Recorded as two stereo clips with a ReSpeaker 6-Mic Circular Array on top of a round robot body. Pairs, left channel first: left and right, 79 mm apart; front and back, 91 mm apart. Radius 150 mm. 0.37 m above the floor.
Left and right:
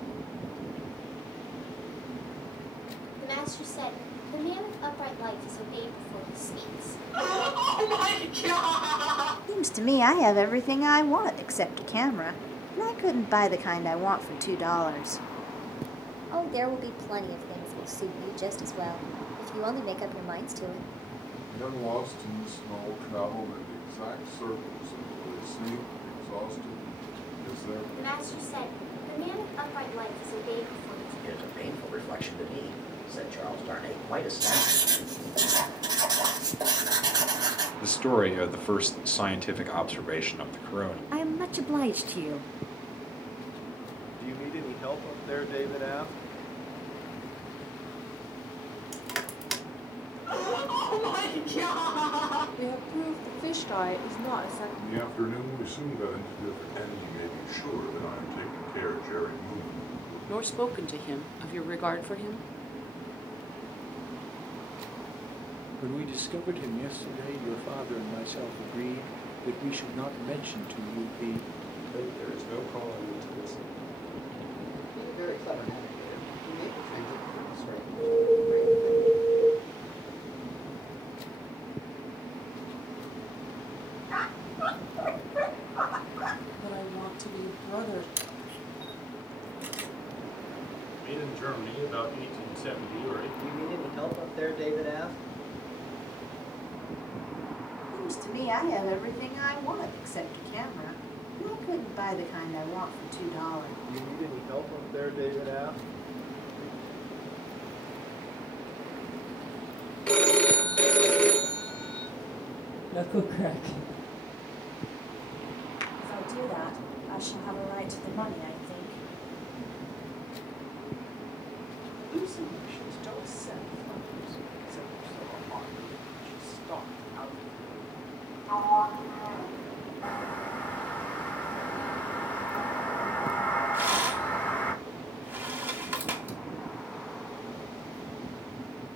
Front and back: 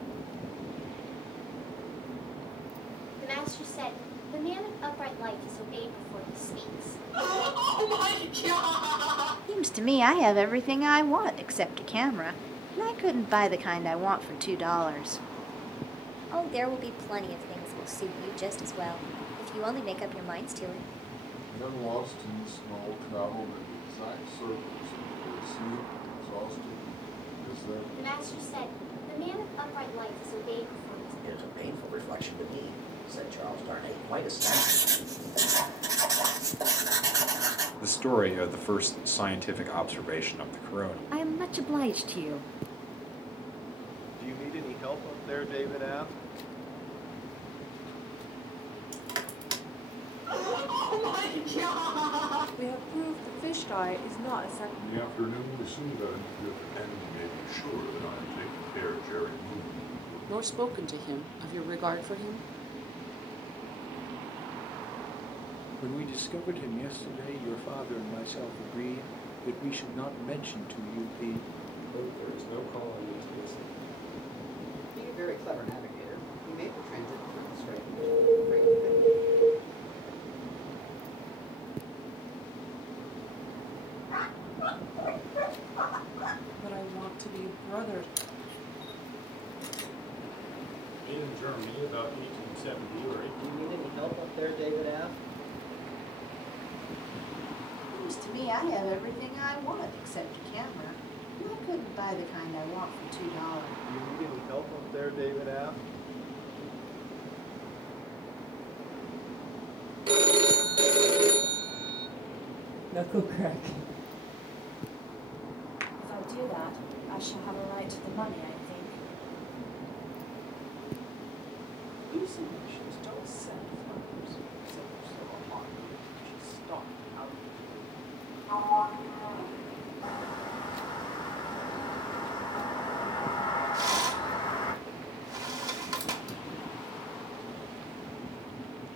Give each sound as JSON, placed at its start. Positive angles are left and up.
{"t": 3.2, "sound": "a woman speaking", "azimuth_deg": 75, "distance_m": 3.5}
{"t": 7.1, "sound": "laughter", "azimuth_deg": -165, "distance_m": 4.0}
{"t": 9.5, "sound": "a woman speaking", "azimuth_deg": 105, "distance_m": 0.9}
{"t": 16.3, "sound": "a woman speaking", "azimuth_deg": -95, "distance_m": 1.1}
{"t": 21.5, "sound": "a man speaking", "azimuth_deg": 25, "distance_m": 4.5}
{"t": 28.0, "sound": "a woman speaking", "azimuth_deg": 25, "distance_m": 5.5}
{"t": 31.2, "sound": "a man speaking", "azimuth_deg": 165, "distance_m": 2.5}
{"t": 34.4, "sound": "writing", "azimuth_deg": -130, "distance_m": 1.3}
{"t": 37.8, "sound": "a man speaking", "azimuth_deg": 35, "distance_m": 1.5}
{"t": 41.1, "sound": "a woman speaking", "azimuth_deg": -125, "distance_m": 0.9}
{"t": 44.2, "sound": "a man speaking", "azimuth_deg": 60, "distance_m": 1.3}
{"t": 48.9, "sound": "crushing", "azimuth_deg": 180, "distance_m": 2.5}
{"t": 50.3, "sound": "laughter", "azimuth_deg": 145, "distance_m": 1.2}
{"t": 52.6, "sound": "a woman speaking", "azimuth_deg": 55, "distance_m": 1.8}
{"t": 54.8, "sound": "a man speaking", "azimuth_deg": 35, "distance_m": 3.5}
{"t": 56.8, "sound": "a man speaking", "azimuth_deg": 45, "distance_m": 4.5}
{"t": 60.3, "sound": "a woman speaking", "azimuth_deg": 155, "distance_m": 1.1}
{"t": 65.8, "sound": "a man speaking", "azimuth_deg": -50, "distance_m": 1.3}
{"t": 71.9, "sound": "a man speaking", "azimuth_deg": 10, "distance_m": 3.5}
{"t": 75.0, "sound": "a man speaking", "azimuth_deg": 85, "distance_m": 3.0}
{"t": 78.0, "sound": "an alarm", "azimuth_deg": 170, "distance_m": 4.0}
{"t": 84.1, "sound": "a squeak", "azimuth_deg": 10, "distance_m": 3.5}
{"t": 86.6, "sound": "a woman speaking", "azimuth_deg": 70, "distance_m": 2.5}
{"t": 88.2, "sound": "a camera shutter", "azimuth_deg": -30, "distance_m": 1.8}
{"t": 91.0, "sound": "a man speaking", "azimuth_deg": 10, "distance_m": 5.0}
{"t": 93.4, "sound": "a man speaking", "azimuth_deg": 180, "distance_m": 4.5}
{"t": 97.9, "sound": "a woman speaking", "azimuth_deg": 40, "distance_m": 4.0}
{"t": 103.9, "sound": "a man speaking", "azimuth_deg": -135, "distance_m": 1.6}
{"t": 110.1, "sound": "a phone ringing", "azimuth_deg": 165, "distance_m": 1.6}
{"t": 112.9, "sound": "a crack", "azimuth_deg": 120, "distance_m": 3.0}
{"t": 116.0, "sound": "a woman speaking", "azimuth_deg": 40, "distance_m": 6.0}
{"t": 122.0, "sound": "a woman speaking", "azimuth_deg": -175, "distance_m": 3.5}
{"t": 128.5, "sound": "a sliding door", "azimuth_deg": 25, "distance_m": 5.0}
{"t": 130.0, "sound": "a bird", "azimuth_deg": 25, "distance_m": 3.5}
{"t": 133.7, "sound": "a rattle", "azimuth_deg": -145, "distance_m": 2.5}